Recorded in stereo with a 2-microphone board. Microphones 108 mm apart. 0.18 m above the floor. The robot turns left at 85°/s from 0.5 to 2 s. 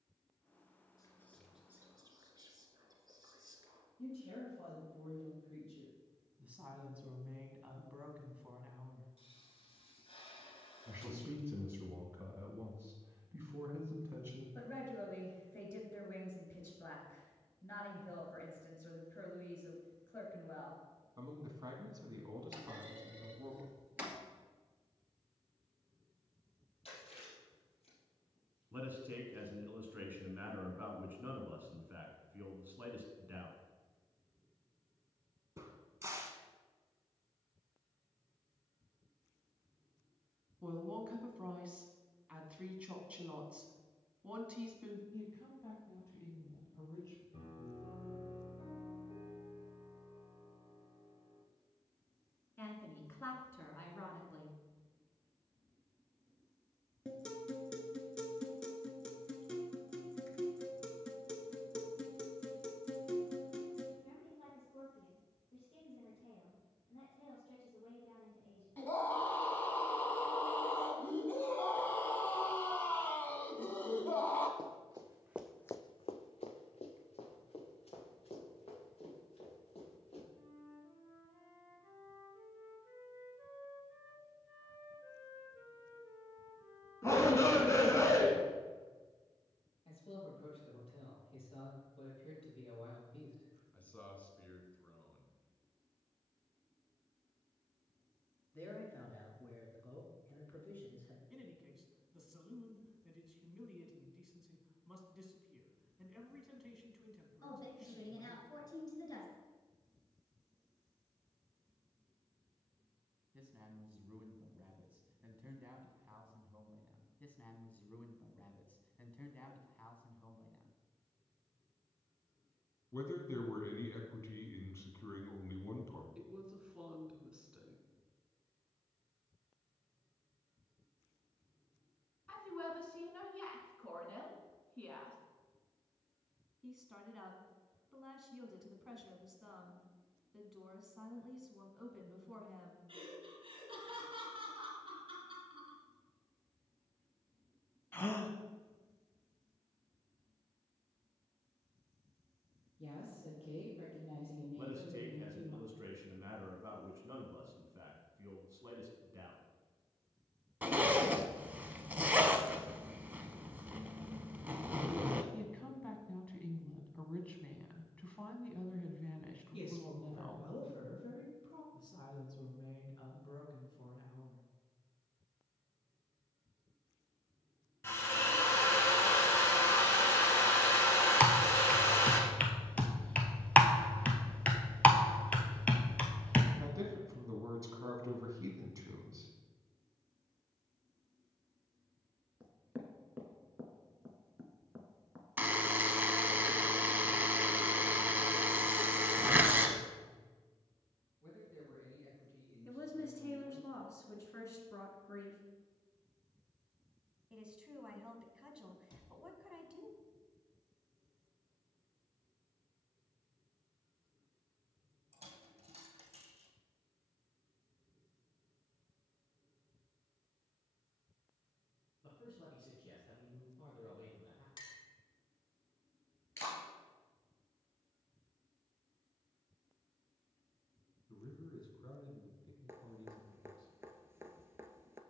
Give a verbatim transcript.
You terrify the poor young creature. The silence remained unbroken for an hour. I shall speak to Mister Walcott at once, before his attention. But regularly, they dip their wings in pitch black. Nottingville, for instance, or the Purloise of Clerkenwell. Among the fragments of the oldest puzzles in the world. Let us take as an illustration a matter about which none of us, in fact, feel the slightest doubt. Boil one cup of rice, add three chopped shallots, one teaspoon. He had come back after eating a rich. Anthony clapped her ironically. Everything like a scorpion, her sting is in her tail, and that tail stretches away down into Asia. As Philip approached the hotel, he saw what appeared to be a wild beast. I saw a spear thrown. There I found out where the boat and the provisions had... In any case, the saloon and its humiliating indecency must disappear, and every temptation to intemperance... Oh, Baker shooting it out, fourteen to the dozen. This man was ruined by rabbits, and turned out of house and home by now. This man was ruined by rabbits, and turned out of house and home by now. Whether there were any equity in securing only one part. It was a fond mistake. Have you ever seen a yak, Coronel? He asked. He started up. The lash yielded to the pressure of his thumb. The door silently swung open before him. Yes, said Kate, recognizing a name. Let us take as an illustration a matter about which none of us, in fact, feel the slightest doubt. He had come back now to England, a rich man. To find the other had vanished with he little Nell. Very well of her, very proper. The silence remained unbroken for an hour. How different from the words carved over heathen tombs. Whether there were any equity in... It was Miss Taylor's loss which first brought grief. It is true I held the cudgel, but what could I do? But first let me suggest that we move farther away from the house. The river is crowded with picnic parties and folks.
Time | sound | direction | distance
1.0 | whispering | 40° left | 2 m
4.0 | a woman speaking | 60° left (ahead or behind) | 4 m
6.4 | a woman speaking | 15° right (ahead or behind) | 1.4 m
9.2 | a pop | 65° left (ahead or behind) | 1.3 m
10.9 | a man speaking | 20° right (ahead or behind) | 1.4 m
14.6 | a woman speaking | 25° left (ahead or behind) | 3 m
21.2 | a man speaking | 35° right (ahead or behind) | 1.3 m
22.5 | a clunk | 15° right (ahead or behind) | 2 m
26.9 | chewing | 65° left (ahead or behind) | 4 m
28.7 | a man speaking | 20° right (ahead or behind) | 1.7 m
35.6 | a crack | 30° right (ahead or behind) | 0.8 m
40.6 | a woman speaking | 10° right (ahead or behind) | 1.4 m
45.1 | a woman speaking | 30° left (ahead or behind) | 3.5 m
47.3 | a piano | 65° left (ahead or behind) | 3 m
52.6 | a woman speaking | 20° left (ahead or behind) | 1.8 m
57.0 | a guitar | 10° left (ahead or behind) | 1.1 m
64.0 | a woman speaking | 60° left (ahead or behind) | 4 m
68.8 | a scream | 20° left (ahead or behind) | 1.1 m
74.6 | running footsteps | 40° right (ahead or behind) | 1.4 m
80.3 | a flute | 20° right (ahead or behind) | 2 m
87.0 | a shout | 25° left (ahead or behind) | 2.0 m
89.8 | a man speaking | 65° left (ahead or behind) | 4 m
93.7 | a man speaking | 15° left (ahead or behind) | 1.5 m
98.5 | a man speaking | 15° left (ahead or behind) | 2.5 m
101.3 | a man speaking | 5° right (ahead or behind) | 1.7 m
107.4 | a woman speaking | 40° left (ahead or behind) | 2.5 m
113.3 | a man speaking | 15° right (ahead or behind) | 1.0 m
117.2 | a man speaking | 15° left (ahead or behind) | 1.0 m
122.9 | a man speaking | 25° left (ahead or behind) | 1.1 m
126.2 | a woman speaking | 10° right (ahead or behind) | 1.4 m
132.3 | a woman speaking | 15° left (ahead or behind) | 2 m
136.6 | a woman speaking | 5° right (ahead or behind) | 1.3 m
142.9 | laughter | 55° right (ahead or behind) | 2.5 m
147.9 | a gasp | 20° left (ahead or behind) | 0.8 m
152.8 | a woman speaking | 65° left (ahead or behind) | 2.5 m
154.6 | a man speaking | 30° right (ahead or behind) | 1.3 m
160.6 | a zipper | 15° right (ahead or behind) | 0.5 m
165.3 | a woman speaking | 15° left (ahead or behind) | 1.0 m
169.5 | a woman speaking | 60° left (ahead or behind) | 3.5 m
171.7 | a woman speaking | 45° left (ahead or behind) | 2.5 m
177.8 | a drill | 25° left (ahead or behind) | 1.5 m
181.2 | typing on a keyboard | 15° left (ahead or behind) | 1.0 m
186.6 | a man speaking | 35° right (ahead or behind) | 1.6 m
192.4 | knocking | 15° right (ahead or behind) | 1.2 m
195.4 | a buzzer | 20° right (ahead or behind) | 0.6 m
201.2 | a man speaking | 25° left (ahead or behind) | 1.8 m
202.7 | a woman speaking | 25° left (ahead or behind) | 2 m
207.3 | a woman speaking | 10° right (ahead or behind) | 1.2 m
208.9 | a cupboard door | 45° left (ahead or behind) | 1.8 m
215.1 | a dropped coin | 80° right | 1.8 m
222.0 | a man speaking | 45° left (ahead or behind) | 2.5 m
224.6 | a clink | 45° left (ahead or behind) | 0.8 m
226.4 | a clap | 25° left (ahead or behind) | 3 m
231.1 | a man speaking | 45° left (ahead or behind) | 2 m
232.7 | dripping | 25° right (ahead or behind) | 0.8 m